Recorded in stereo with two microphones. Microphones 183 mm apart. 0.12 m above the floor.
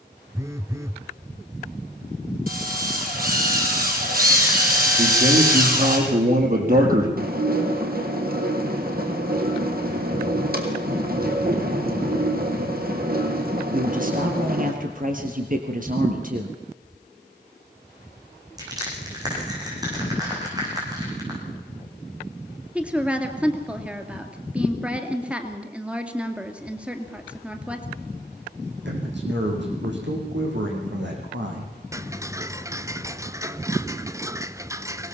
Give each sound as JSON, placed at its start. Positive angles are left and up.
{"t": 0.3, "sound": "a phone buzzing", "side_deg": -15, "distance_m": 1.0}
{"t": 2.5, "sound": "a drill", "side_deg": -55, "distance_m": 5.0}
{"t": 5.0, "sound": "a man speaking", "side_deg": -50, "distance_m": 5.0}
{"t": 7.2, "sound": "dishes clattering", "side_deg": -55, "distance_m": 3.0}
{"t": 13.7, "sound": "a man speaking", "side_deg": -50, "distance_m": 2.5}
{"t": 18.6, "sound": "crushing", "side_deg": -20, "distance_m": 8.5}
{"t": 22.8, "sound": "a woman speaking", "side_deg": -5, "distance_m": 2.0}
{"t": 28.9, "sound": "a man speaking", "side_deg": -75, "distance_m": 7.5}
{"t": 31.9, "sound": "ticking", "side_deg": -15, "distance_m": 0.7}